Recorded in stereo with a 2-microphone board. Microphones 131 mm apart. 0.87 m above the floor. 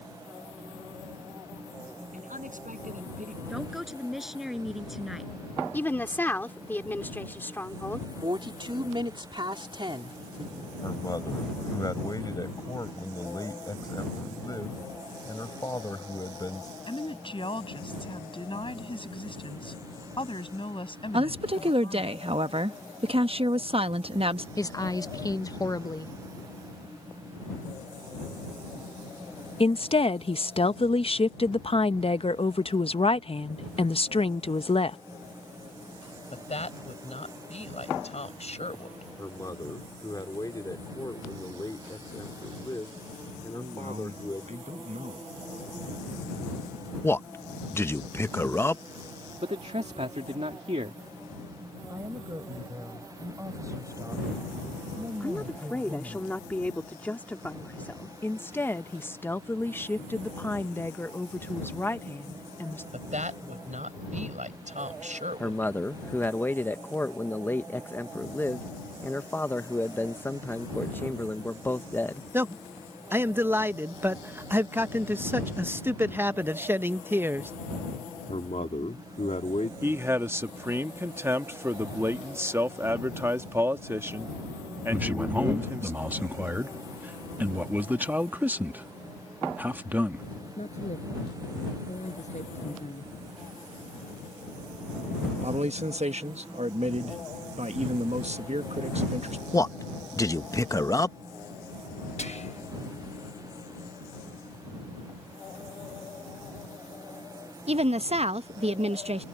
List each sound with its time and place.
2.1 s a man speaking: 80° right
3.5 s a woman speaking: centre (ahead or behind)
5.7 s a woman speaking: 15° left (ahead or behind)
8.2 s a woman speaking: 40° right (ahead or behind)
10.8 s a man speaking: 30° left (ahead or behind)
16.9 s a woman speaking: 40° left (ahead or behind)
21.1 s a woman speaking: 45° right (ahead or behind)
24.6 s a woman speaking: 30° left (ahead or behind)
29.6 s a woman speaking: 45° left (ahead or behind)
36.3 s a woman speaking: 55° left (ahead or behind)
39.2 s a man speaking: 30° left (ahead or behind)
43.5 s a man speaking: 60° right (ahead or behind)
47.0 s a man speaking: 20° left (ahead or behind)
49.4 s a man speaking: 55° right (ahead or behind)
51.9 s a woman speaking: 25° right (ahead or behind)
55.2 s a woman speaking: 15° left (ahead or behind)
58.2 s a woman speaking: 15° left (ahead or behind)
62.9 s a woman speaking: 65° right (ahead or behind)
65.4 s a man speaking: 15° left (ahead or behind)
72.3 s a man speaking: 15° right (ahead or behind)
78.3 s a man speaking: 60° left (ahead or behind)
79.8 s a man speaking: 20° right (ahead or behind)
84.9 s a man speaking: 15° right (ahead or behind)
90.6 s a woman speaking: 60° left (ahead or behind)
95.4 s a man speaking: 55° right (ahead or behind)
99.5 s a man speaking: 25° left (ahead or behind)
102.2 s whispering: 55° left (ahead or behind)
107.7 s a woman speaking: 50° right (ahead or behind)